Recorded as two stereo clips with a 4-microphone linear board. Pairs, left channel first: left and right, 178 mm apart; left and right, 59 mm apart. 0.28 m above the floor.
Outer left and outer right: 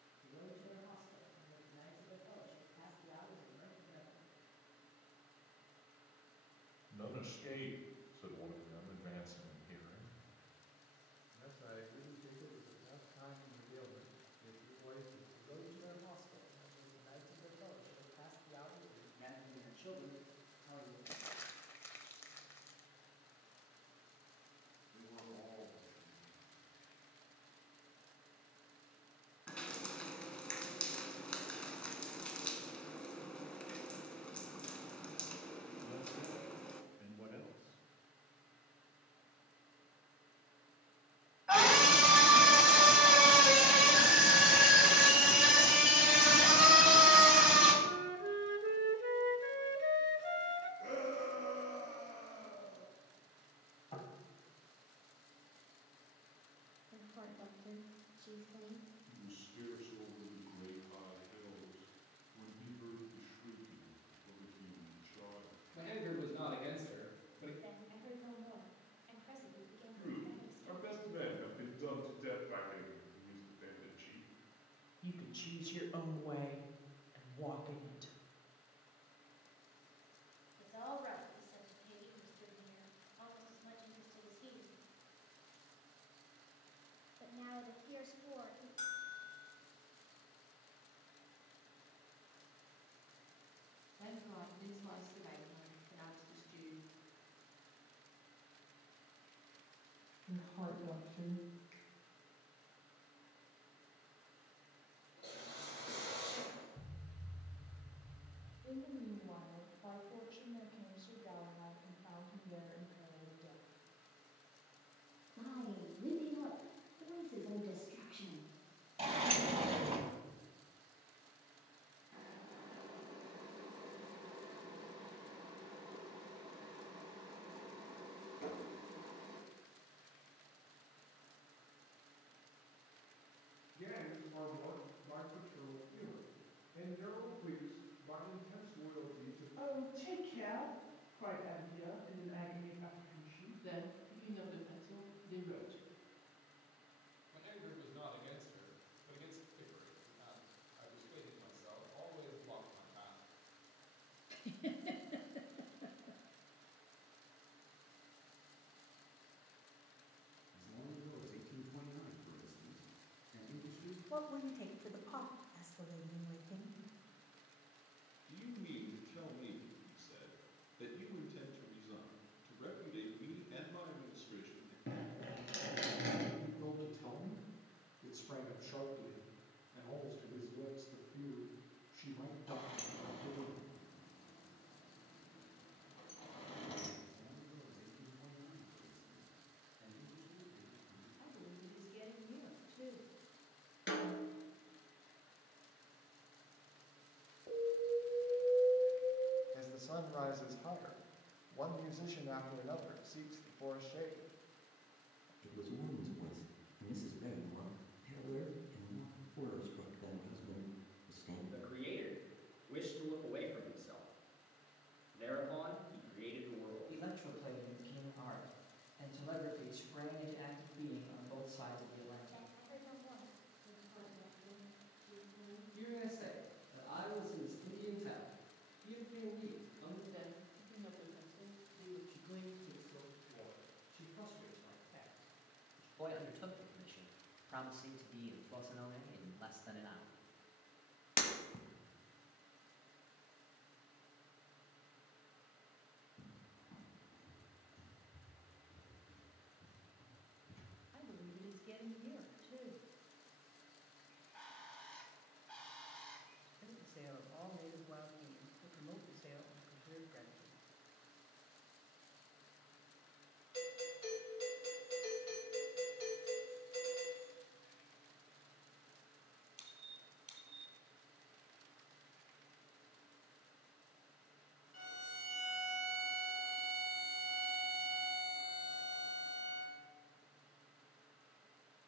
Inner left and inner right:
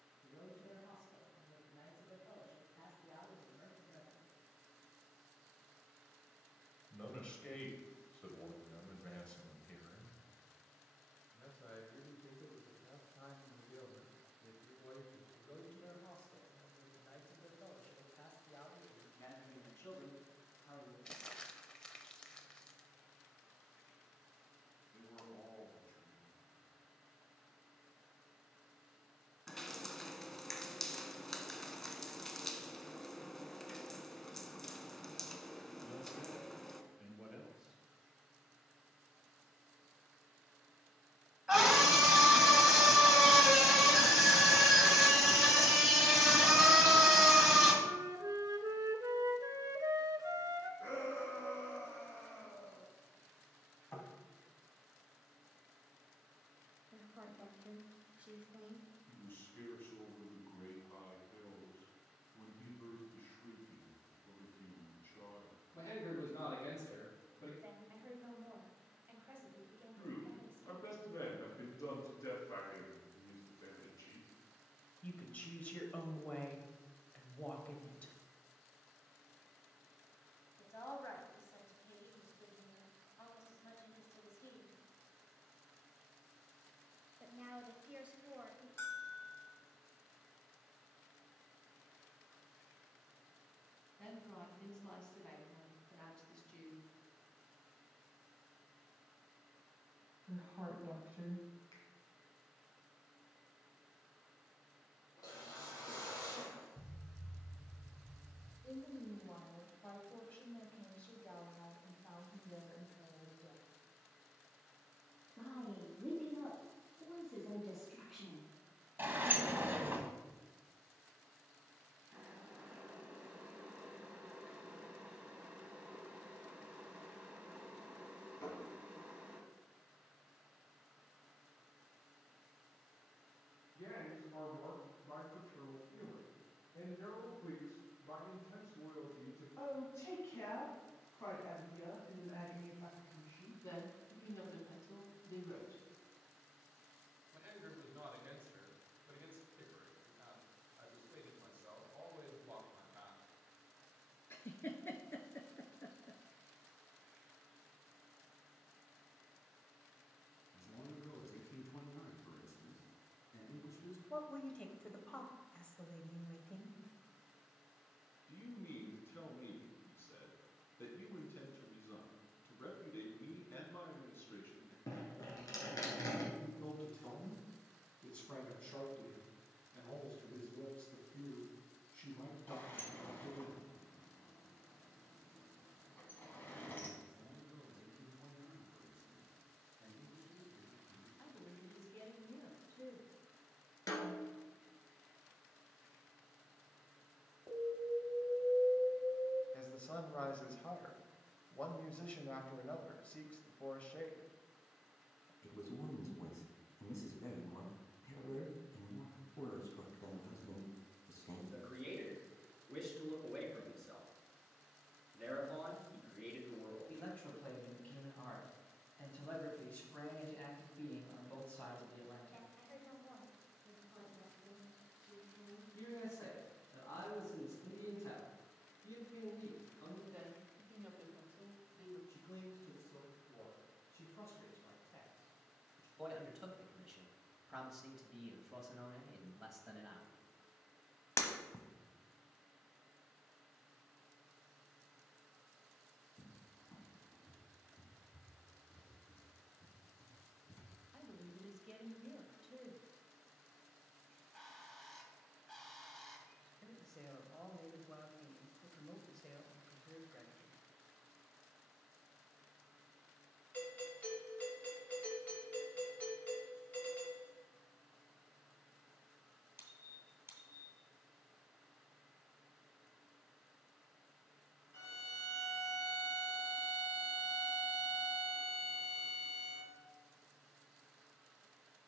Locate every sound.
0.2 s a man speaking: 40° left (ahead or behind), 2 m; by 4.3 s 25° left (ahead or behind), 3 m
6.9 s a man speaking: 20° left (ahead or behind), 1.4 m
11.3 s a man speaking: 25° left (ahead or behind), 1.0 m
15.3 s a man speaking: 25° left (ahead or behind), 1.3 m
19.1 s a man speaking: 45° left (ahead or behind), 2.5 m
21.1 s crumpling: 15° left (ahead or behind), 0.6 m
24.9 s a man speaking: 30° left (ahead or behind), 2.5 m
29.5 s dripping: 5° left (ahead or behind), 0.6 m
35.8 s a man speaking: 10° right (ahead or behind), 1.1 m
41.5 s a scream: 5° right (ahead or behind), 2 m
47.8 s a flute: 80° right, 0.5 m
50.8 s a shout: 40° left (ahead or behind), 3.5 m
53.9 s knocking: 35° left (ahead or behind), 1.4 m
56.9 s a woman speaking: 25° right (ahead or behind), 1.2 m
59.1 s a man speaking: 35° left (ahead or behind), 2 m
65.7 s a man speaking: 60° left (ahead or behind), 3 m
67.6 s a woman speaking: 40° right (ahead or behind), 1.5 m
70.0 s a man speaking: 70° left (ahead or behind), 3.5 m
75.0 s a woman speaking: 25° left (ahead or behind), 1.0 m
80.6 s a woman speaking: 50° left (ahead or behind), 1.5 m
87.2 s a woman speaking: 25° right (ahead or behind), 1.0 m
88.8 s a bell: 40° left (ahead or behind), 0.7 m
94.0 s a woman speaking: 15° left (ahead or behind), 2 m
100.3 s a woman speaking: 30° right (ahead or behind), 1.9 m
101.7 s a finger snap: 70° left (ahead or behind), 2.5 m
105.2 s a whoosh: 85° left, 2.5 m
106.8 s an explosion: 40° left (ahead or behind), 2 m
108.6 s a woman speaking: 25° left (ahead or behind), 1.9 m
115.4 s a woman speaking: 5° right (ahead or behind), 2.5 m
119.0 s a sliding door: 35° right (ahead or behind), 0.7 m
122.1 s boiling: 25° right (ahead or behind), 1.0 m
128.4 s dishes clattering: 65° left (ahead or behind), 1.5 m
133.8 s a man speaking: 70° left (ahead or behind), 3 m
139.6 s a woman speaking: 50° left (ahead or behind), 1.8 m
143.6 s a woman speaking: 65° left (ahead or behind), 3 m
147.3 s a man speaking: 35° right (ahead or behind), 1.6 m
154.3 s a giggle: 40° left (ahead or behind), 0.8 m
160.5 s a man speaking: 60° left (ahead or behind), 1.8 m
164.1 s a woman speaking: 20° left (ahead or behind), 1.0 m
168.3 s a man speaking: 40° left (ahead or behind), 2.5 m
174.9 s dripping: 75° left (ahead or behind), 2 m
176.4 s a man speaking: 20° left (ahead or behind), 3 m
182.5 s a sliding door: 35° left (ahead or behind), 1.2 m
187.0 s a man speaking: 20° right (ahead or behind), 1.7 m
191.2 s a woman speaking: 45° left (ahead or behind), 1.9 m
193.9 s a snare drum: 80° left, 1.4 m
197.5 s an alarm: 55° right (ahead or behind), 1.0 m
199.5 s a man speaking: 25° left (ahead or behind), 0.9 m
205.4 s a man speaking: 60° left (ahead or behind), 1.8 m
211.5 s a man speaking: 5° left (ahead or behind), 2.5 m
216.9 s a man speaking: 25° left (ahead or behind), 2 m
222.3 s a woman speaking: 20° left (ahead or behind), 1.4 m
223.6 s a woman speaking: 20° right (ahead or behind), 3 m
225.7 s a man speaking: 55° left (ahead or behind), 3 m
230.1 s a woman speaking: 25° right (ahead or behind), 1.3 m
232.1 s a man speaking: 55° left (ahead or behind), 2.5 m
236.0 s a man speaking: 10° right (ahead or behind), 1.2 m
241.2 s breaking glass: 55° left (ahead or behind), 1.0 m
246.2 s a cupboard door: 40° left (ahead or behind), 2.0 m
250.9 s a woman speaking: 10° right (ahead or behind), 1.0 m
254.1 s a bird: 5° left (ahead or behind), 1.1 m
256.6 s a man speaking: 5° left (ahead or behind), 0.9 m
263.5 s a doorbell: 30° left (ahead or behind), 2 m
269.6 s a squeak: 40° right (ahead or behind), 1.7 m
274.7 s a violin: 55° left (ahead or behind), 2.0 m